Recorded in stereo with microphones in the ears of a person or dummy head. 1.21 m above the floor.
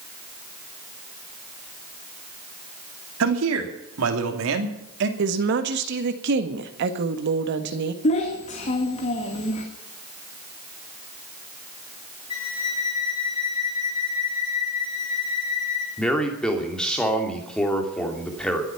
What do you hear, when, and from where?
3.2 s a man speaking: 75° right (ahead or behind), 3 m; by 5.1 s 70° right (ahead or behind), 2.5 m
5.2 s a woman speaking: 60° right (ahead or behind), 1.6 m
8.0 s a child speaking: 40° left (ahead or behind), 1.7 m
12.3 s a flute: 30° left (ahead or behind), 5 m
16.0 s a man speaking: 5° left (ahead or behind), 2.5 m